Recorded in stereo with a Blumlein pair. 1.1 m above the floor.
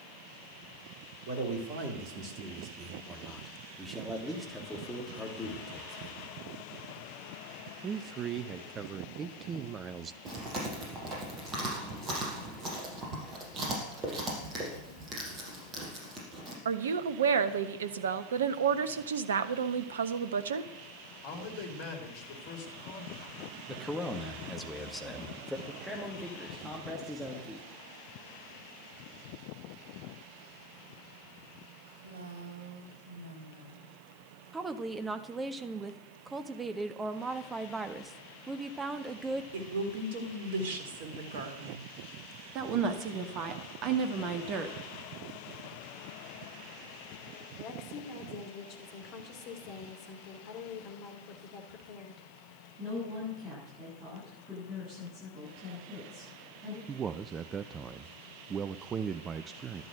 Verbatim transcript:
Whether we find this mysterious being or not, we shall at least have fulfilled our duty towards him. We three had covered eighteen miles. Are you aware, Lady Isabel, that an order such as that would only puzzle the butcher? How would they manage the first contact? The corona, as we have said. The trembling fingers, Tom pressed his own feet. Probably inoculation with cultivated or modified virus will be found a good... It will be delicious in the garden. That will not signify. I never mind dirt. Alexei Alexandrovich was unconsciously saying something utterly unlike what he had prepared. No one cat, they thought, could nurse and settle ten kids. And he was, at that time, well acquainted by experience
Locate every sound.
1.3 s a man speaking: 50° right, 4 m; by 6.2 s 30° left, 3.5 m
7.8 s a man speaking: 25° right, 0.9 m
10.2 s chewing: 25° right, 5.5 m
16.6 s a woman speaking: 65° right, 1.2 m
21.2 s a man speaking: 50° left, 4.5 m
23.7 s a man speaking: straight ahead, 1.9 m
25.7 s a man speaking: straight ahead, 2 m
31.9 s a woman speaking: 55° right, 6 m
34.5 s a woman speaking: 15° right, 1.4 m
39.5 s a woman speaking: 55° right, 3.5 m
42.5 s a woman speaking: 35° right, 1.7 m
47.6 s a woman speaking: 40° left, 3 m
52.8 s a woman speaking: 30° right, 9.5 m
56.9 s a man speaking: 20° right, 0.6 m